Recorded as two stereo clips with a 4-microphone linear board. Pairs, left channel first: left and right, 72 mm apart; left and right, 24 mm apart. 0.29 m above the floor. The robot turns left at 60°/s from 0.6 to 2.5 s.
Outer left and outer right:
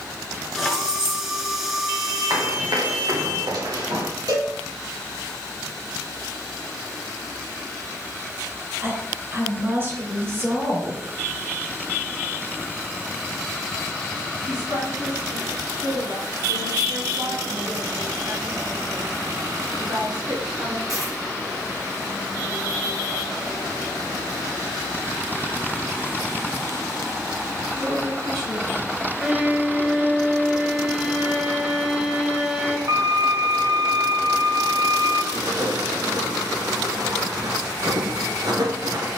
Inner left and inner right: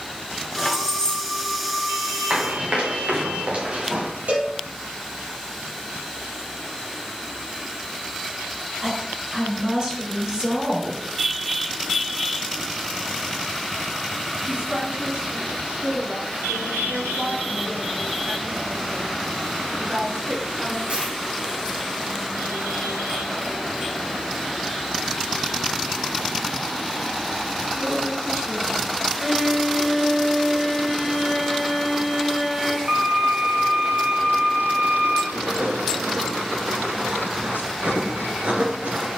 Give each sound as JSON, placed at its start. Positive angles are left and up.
{"t": 0.5, "sound": "keys jangling", "azimuth_deg": 175, "distance_m": 2.0}
{"t": 2.3, "sound": "running footsteps", "side_deg": -55, "distance_m": 4.0}
{"t": 4.3, "sound": "a cowbell", "side_deg": -85, "distance_m": 5.5}
{"t": 8.8, "sound": "a woman speaking", "side_deg": -35, "distance_m": 3.0}
{"t": 14.5, "sound": "a woman speaking", "side_deg": -65, "distance_m": 4.0}
{"t": 20.9, "sound": "a dropped coin", "side_deg": -55, "distance_m": 3.5}
{"t": 27.8, "sound": "a woman speaking", "side_deg": -75, "distance_m": 3.0}
{"t": 29.2, "sound": "a violin", "side_deg": -10, "distance_m": 1.5}
{"t": 32.9, "sound": "a violin", "side_deg": -60, "distance_m": 2.5}
{"t": 35.3, "sound": "writing", "side_deg": -80, "distance_m": 2.5}